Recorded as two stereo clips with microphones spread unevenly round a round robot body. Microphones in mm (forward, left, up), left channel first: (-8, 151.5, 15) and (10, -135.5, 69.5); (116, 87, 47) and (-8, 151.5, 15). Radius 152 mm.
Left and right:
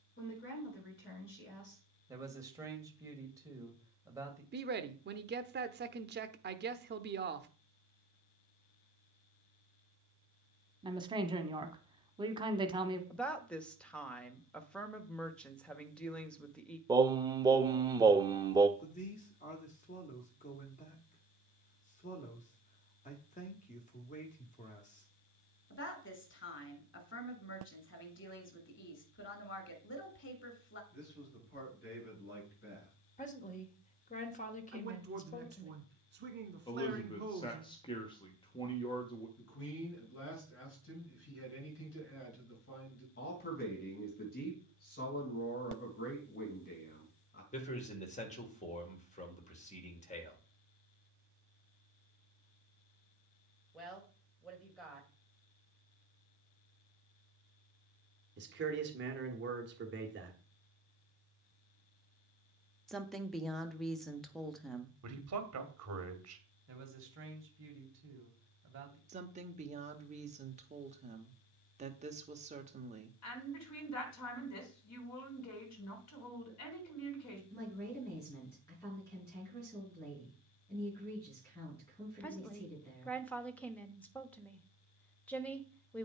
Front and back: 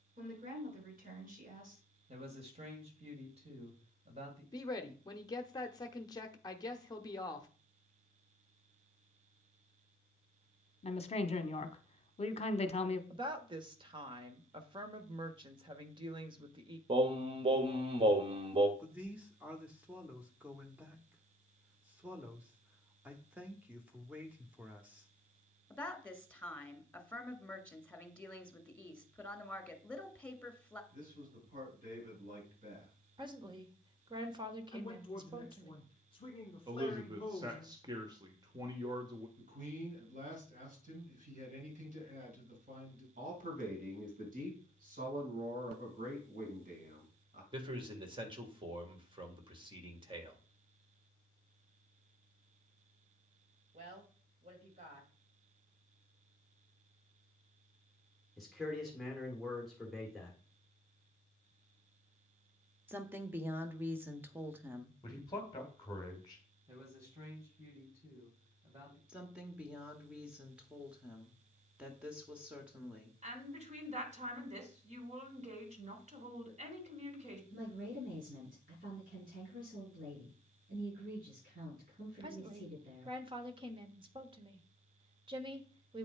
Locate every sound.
0.2 s a woman speaking: 145° left, 5 m
2.1 s a man speaking: 170° right, 2.0 m
4.5 s a man speaking: 80° right, 0.9 m
10.8 s a woman speaking: 5° right, 1.0 m
13.1 s a woman speaking: 170° left, 1.0 m
16.9 s singing: 170° right, 0.7 m
18.8 s a man speaking: 100° left, 1.2 m
25.7 s a woman speaking: 60° left, 2 m
30.9 s a man speaking: 145° left, 6 m
33.2 s a woman speaking: 135° left, 1.5 m
34.7 s a man speaking: 55° right, 1.5 m
36.7 s a man speaking: 145° left, 1.0 m
39.4 s a man speaking: 135° left, 4 m
43.2 s a man speaking: 150° left, 3.5 m
47.5 s a man speaking: 140° left, 1.9 m
53.7 s a woman speaking: straight behind, 2.5 m
58.4 s a man speaking: 130° right, 1.6 m
62.9 s a woman speaking: 160° left, 0.8 m
65.0 s a man speaking: 100° right, 1.6 m
66.7 s a man speaking: 135° right, 2.5 m
69.1 s a woman speaking: 150° right, 0.9 m
73.2 s a woman speaking: 120° left, 3 m
77.5 s a woman speaking: 175° left, 5 m
82.2 s a woman speaking: 165° left, 1.0 m